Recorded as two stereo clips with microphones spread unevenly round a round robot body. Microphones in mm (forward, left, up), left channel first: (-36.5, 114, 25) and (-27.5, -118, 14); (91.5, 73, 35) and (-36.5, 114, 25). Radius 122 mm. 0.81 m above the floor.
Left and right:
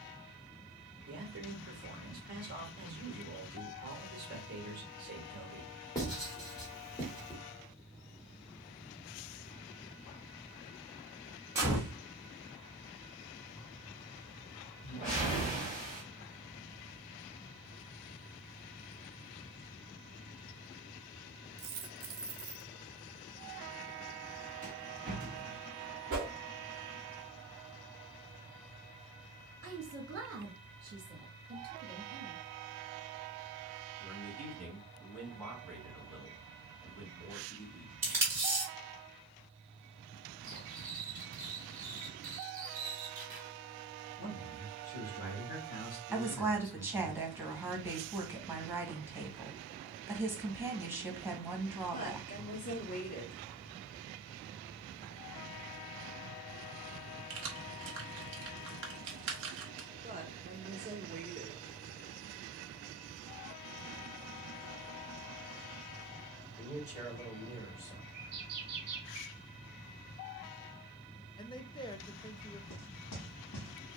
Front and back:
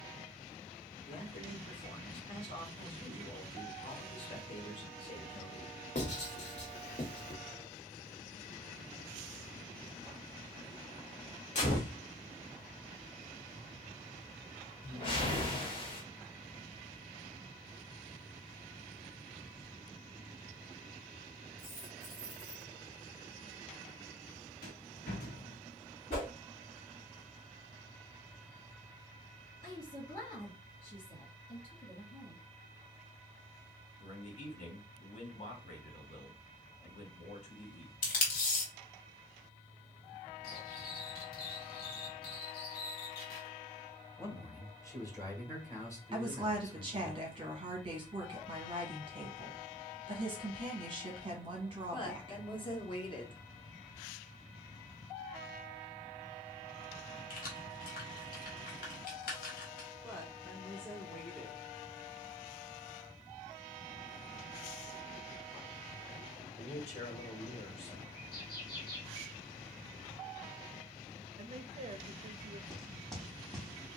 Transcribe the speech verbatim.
The afternoon performance passed off as usual to all of the spectators, said Cody. I'm so glad, she said, and told her hand. During the evening, the wind moderated a little and went more to the east. One morning, she was driving her cows. I was glad of the chat after a hard day's work at my writing table, but his companionship had one drawback. But and was I waited. Chair a little mirrors. And they fared to think you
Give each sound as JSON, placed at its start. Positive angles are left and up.
{"t": 1.1, "sound": "a man speaking", "azimuth_deg": -60, "distance_m": 1.4}
{"t": 6.0, "sound": "writing", "azimuth_deg": 15, "distance_m": 1.5}
{"t": 11.6, "sound": "a gunshot", "azimuth_deg": -15, "distance_m": 1.2}
{"t": 14.8, "sound": "a whoosh", "azimuth_deg": 30, "distance_m": 1.4}
{"t": 21.6, "sound": "a dropped coin", "azimuth_deg": -140, "distance_m": 0.7}
{"t": 24.6, "sound": "a rattle", "azimuth_deg": -25, "distance_m": 1.0}
{"t": 26.1, "sound": "a whoosh", "azimuth_deg": -50, "distance_m": 1.4}
{"t": 29.6, "sound": "a woman speaking", "azimuth_deg": -75, "distance_m": 1.6}
{"t": 34.0, "sound": "a man speaking", "azimuth_deg": 10, "distance_m": 1.9}
{"t": 38.0, "sound": "tape being pulled", "azimuth_deg": -5, "distance_m": 1.2}
{"t": 40.4, "sound": "cutlery clinking", "azimuth_deg": -30, "distance_m": 1.0}
{"t": 44.2, "sound": "a man speaking", "azimuth_deg": 50, "distance_m": 1.5}
{"t": 46.1, "sound": "a woman speaking", "azimuth_deg": -165, "distance_m": 1.1}
{"t": 51.9, "sound": "a woman speaking", "azimuth_deg": 35, "distance_m": 1.2}
{"t": 57.3, "sound": "keys jangling", "azimuth_deg": -45, "distance_m": 0.7}
{"t": 60.0, "sound": "a woman speaking", "azimuth_deg": -100, "distance_m": 0.9}
{"t": 66.6, "sound": "a man speaking", "azimuth_deg": 15, "distance_m": 1.8}
{"t": 68.1, "sound": "a bird", "azimuth_deg": -60, "distance_m": 0.6}
{"t": 71.4, "sound": "a man speaking", "azimuth_deg": 160, "distance_m": 0.5}
{"t": 72.7, "sound": "knocking", "azimuth_deg": 70, "distance_m": 1.3}